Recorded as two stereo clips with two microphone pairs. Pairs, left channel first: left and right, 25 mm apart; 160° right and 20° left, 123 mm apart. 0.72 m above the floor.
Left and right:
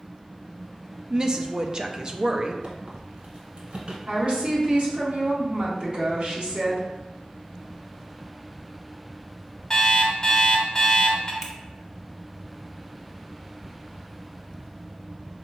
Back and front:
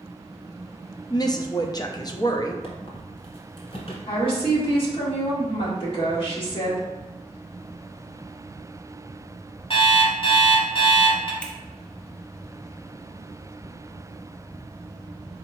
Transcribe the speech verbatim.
Missus Woodchuck is worried. I received these from you a month ago, she said.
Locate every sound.
1.1 s a woman speaking: 125° right, 0.5 m
2.6 s a squeak: 125° right, 1.2 m
4.1 s a woman speaking: 125° right, 1.9 m
9.7 s an alarm clock: 160° left, 1.4 m
11.4 s a finger snap: 85° right, 0.7 m